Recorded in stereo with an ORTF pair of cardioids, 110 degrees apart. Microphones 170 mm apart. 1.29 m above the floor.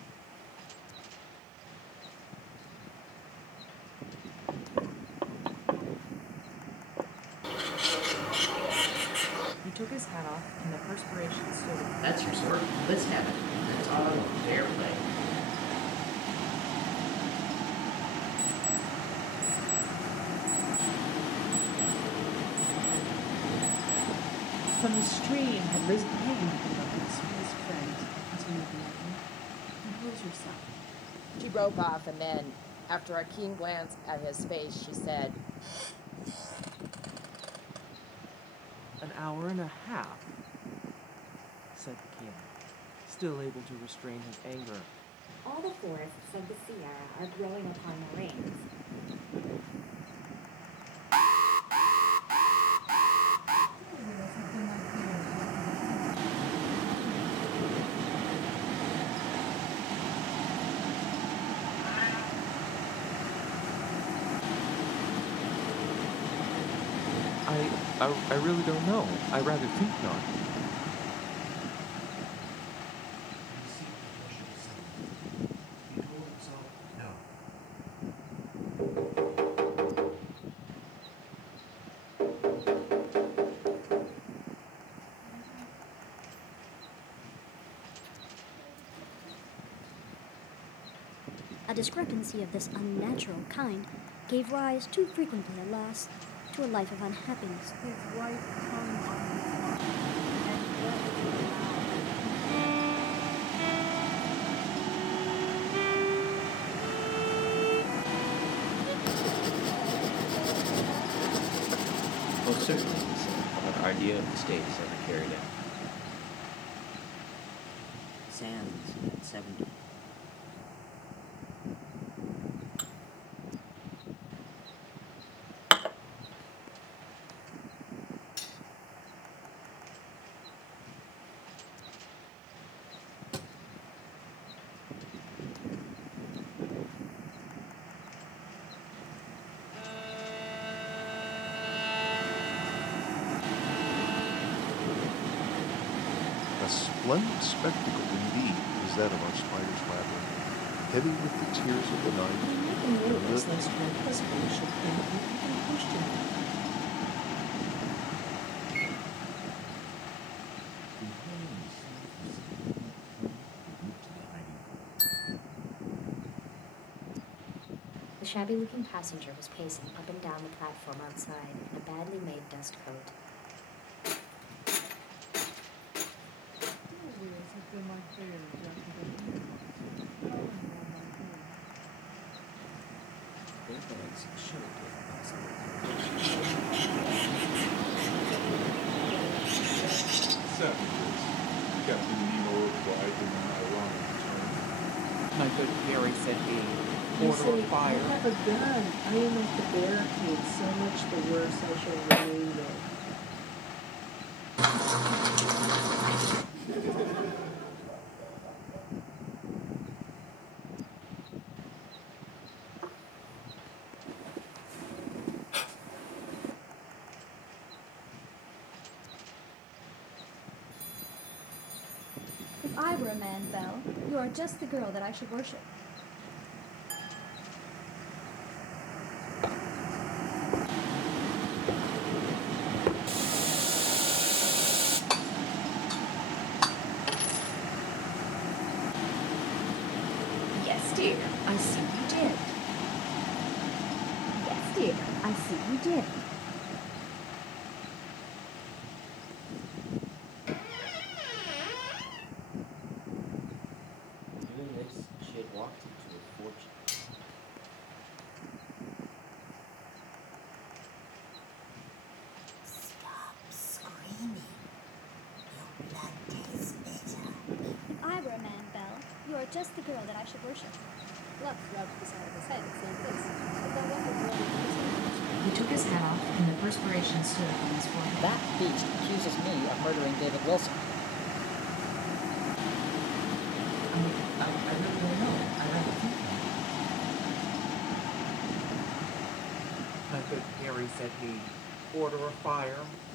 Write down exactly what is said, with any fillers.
He took his hat off, and the perspiration stood. That's your sword? Let's have it. That's all fair play. From the stream had risen pain about his sweetest friend, continued the other. Compose yourself. She broke off, and then, after a keen glance at his face, she said, "An hour and a half," said the king, still able to restrain his anger. All the forests of the Sierra are growing upon moraines. I, I really don't know. I rather think not. A discrepancy of this unnatural kind gave rise too frequently, alas, to a life of unhappiness. His wife hung on his arm, and wept aloud. Most certainly, he said, our idea of the state is ever carried out. Sands at seventy. Splendid spectacle indeed is that of our spider's labyrinth, heavy with the tears of the night. And the less more pleasantly should think of even question. The shabby-looking passenger was pacing up and down the platform outside in a badly made dust coat. Captain Nemo replied in an ironic tone. My good Harry, said he, order of fire. I have a gun. I am at the barricade. So much the worse I shall remain there. If I were a man, Belle, you are just the girl that I should worship. Yes, dear, I see you did. Yes, dear, I see you did. Just the girl that I should worship. Love rubbed the side of his head, saying this. But that wasn't really the He took his hat off, and the perspiration stood on his forehead. That beast accuses me of murdering David Wilson. I mean, I, I really don't know. I rather think that. My good Harry, said he, order a fire.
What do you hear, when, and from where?
4.5 s knocking: 30° right, 1.2 m
7.4 s a bird: straight ahead, 3 m
9.6 s a woman speaking: 10° right, 1.2 m
12.0 s a man speaking: 70° right, 5 m
18.4 s an alarm clock: 55° right, 1.7 m
24.8 s a woman speaking: 15° left, 1.9 m
26.1 s a woman speaking: 25° left, 2 m
31.4 s a woman speaking: 25° left, 0.8 m
35.6 s a squeak: 25° right, 3 m
39.0 s a woman speaking: 5° right, 0.6 m
45.5 s a woman speaking: 50° right, 3.5 m
51.1 s an alarm: 60° right, 0.6 m
53.8 s a woman speaking: 70° right, 5 m
61.8 s a cat meowing: 30° left, 2.5 m
67.5 s a man speaking: 5° left, 0.7 m
73.5 s a man speaking: 70° right, 5 m
78.8 s knocking: 70° right, 4 m
85.0 s a child speaking: 65° right, 2 m
91.7 s a woman speaking: 65° left, 0.7 m
97.8 s a woman speaking: 15° right, 2 m
102.5 s a violin: 35° right, 0.6 m
109.0 s writing: 30° left, 0.7 m
112.5 s a man speaking: 65° left, 1.4 m
118.3 s a man speaking: 15° left, 2 m
122.8 s dishes clattering: 5° right, 0.9 m
128.4 s cutlery clinking: 25° left, 2 m
133.3 s a thud: 30° right, 2 m
139.8 s a violin: straight ahead, 2 m
146.6 s a man speaking: 30° left, 0.5 m
152.4 s a woman speaking: 40° right, 1.5 m
158.7 s a microwave: 5° right, 0.7 m
161.0 s a man speaking: 65° right, 5 m
165.0 s a bell: 25° left, 2 m
168.2 s a woman speaking: 60° left, 1.8 m
174.0 s a rattle: 65° left, 1.2 m
176.9 s a woman speaking: 60° right, 2.5 m
183.7 s a man speaking: 30° left, 1.7 m
185.8 s a bird: 45° right, 1.1 m
190.5 s a man speaking: 70° right, 3.5 m
195.4 s a woman speaking: 35° right, 0.9 m
197.2 s a woman speaking: 30° right, 2 m
202.1 s hammering: 10° left, 0.8 m
204.6 s frying: 25° right, 2.0 m
206.5 s laughter: 60° right, 4 m
212.8 s footsteps: 65° right, 4.5 m
215.5 s breathing: 45° left, 0.7 m
220.7 s a bell: 70° right, 5.5 m
222.6 s a woman speaking: 20° right, 1.3 m
226.9 s a clink: 65° right, 4.5 m
229.4 s footsteps: 65° right, 4.5 m
233.1 s boiling: 35° right, 1.1 m
235.1 s hammering: 5° left, 3 m
237.1 s a dropped coin: 10° left, 2.5 m
240.6 s a woman speaking: 65° right, 3.5 m
244.4 s a woman speaking: 5° left, 0.9 m
250.5 s a squeak: 60° left, 1.0 m
254.3 s a man speaking: 55° right, 3 m
256.9 s cutlery clinking: 60° left, 1.7 m
262.6 s whispering: 20° right, 3 m
267.9 s a woman speaking: 35° left, 1.2 m
271.4 s a woman speaking: 30° right, 1.3 m
275.4 s a woman speaking: 65° right, 5 m
278.2 s a man speaking: 30° left, 1.0 m
283.9 s a man speaking: 65° right, 4.5 m
290.1 s a woman speaking: 15° right, 1.8 m